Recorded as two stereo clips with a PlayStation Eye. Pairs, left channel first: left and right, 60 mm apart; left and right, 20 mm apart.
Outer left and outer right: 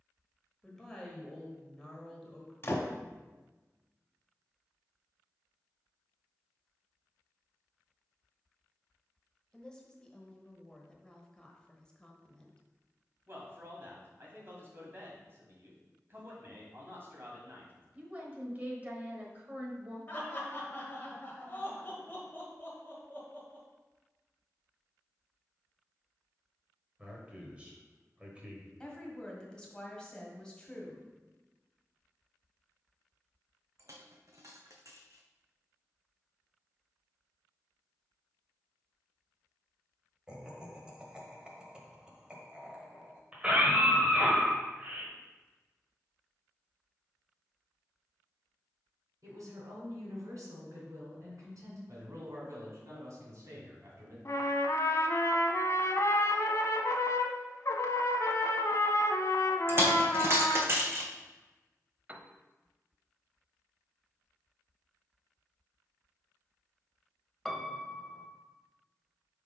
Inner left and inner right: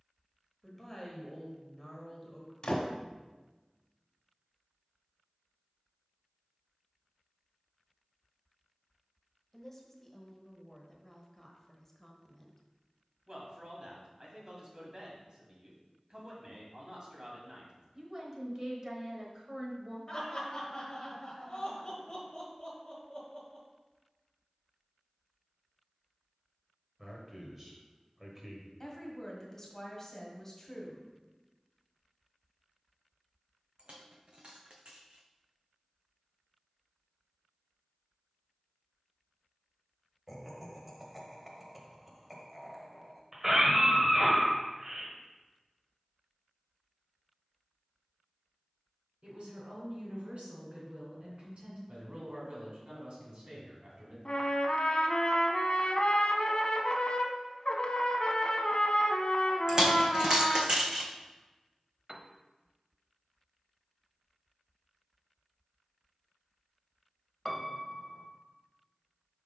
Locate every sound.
0.6 s a woman speaking: 10° left (ahead or behind), 1.5 m
2.6 s a door slam: 40° left (ahead or behind), 1.1 m
9.5 s a woman speaking: 15° left (ahead or behind), 0.9 m
13.3 s a man speaking: 40° right (ahead or behind), 1.9 m
17.9 s a woman speaking: 25° right (ahead or behind), 1.2 m
20.1 s laughter: 35° left (ahead or behind), 1.3 m
27.0 s a man speaking: 20° right (ahead or behind), 1.3 m
28.8 s a woman speaking: 15° left (ahead or behind), 1.6 m
33.8 s a dropped coin: 70° right (ahead or behind), 1.0 m
40.3 s laughter: 15° right (ahead or behind), 1.2 m
43.3 s a scream: 20° right (ahead or behind), 1.2 m
49.2 s a woman speaking: 70° right (ahead or behind), 3 m
51.9 s a man speaking: 60° right (ahead or behind), 2.5 m
54.2 s a trumpet: 60° left (ahead or behind), 0.5 m
59.7 s a dropped coin: 45° right (ahead or behind), 1.1 m
62.1 s a piano: 25° right (ahead or behind), 0.5 m
67.5 s a piano: 5° left (ahead or behind), 0.7 m